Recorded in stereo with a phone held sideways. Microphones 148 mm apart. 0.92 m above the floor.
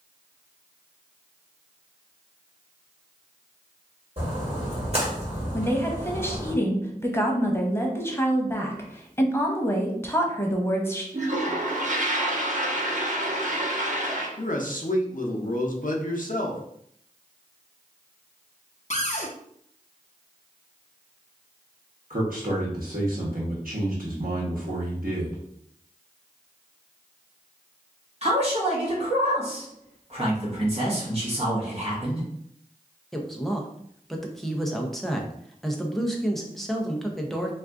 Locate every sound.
4.2 s a splash: 45° right (ahead or behind), 1.4 m
5.5 s a woman speaking: 15° left (ahead or behind), 0.7 m
11.1 s a toilet flushing: 55° right (ahead or behind), 0.6 m
14.4 s a man speaking: 65° left (ahead or behind), 0.7 m
18.9 s a cupboard door: 55° left (ahead or behind), 0.5 m
22.1 s a man speaking: 75° right (ahead or behind), 0.9 m
28.2 s a man speaking: 45° right (ahead or behind), 1.6 m
33.1 s a woman speaking: centre (ahead or behind), 0.5 m